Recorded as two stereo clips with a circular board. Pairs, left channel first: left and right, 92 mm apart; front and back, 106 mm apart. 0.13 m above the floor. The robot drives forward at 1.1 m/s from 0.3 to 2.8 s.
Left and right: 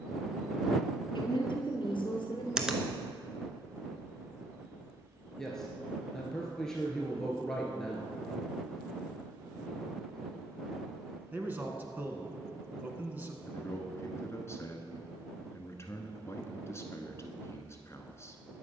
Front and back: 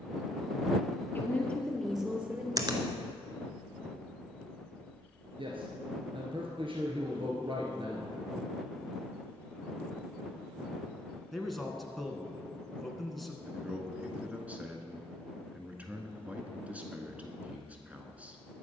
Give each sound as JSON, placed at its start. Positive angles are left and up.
{"t": 1.1, "sound": "a woman speaking", "azimuth_deg": 70, "distance_m": 2.5}
{"t": 2.6, "sound": "a finger snap", "azimuth_deg": -165, "distance_m": 1.2}
{"t": 5.4, "sound": "a man speaking", "azimuth_deg": 175, "distance_m": 1.9}
{"t": 11.3, "sound": "a man speaking", "azimuth_deg": -85, "distance_m": 1.7}
{"t": 13.4, "sound": "a man speaking", "azimuth_deg": 115, "distance_m": 1.6}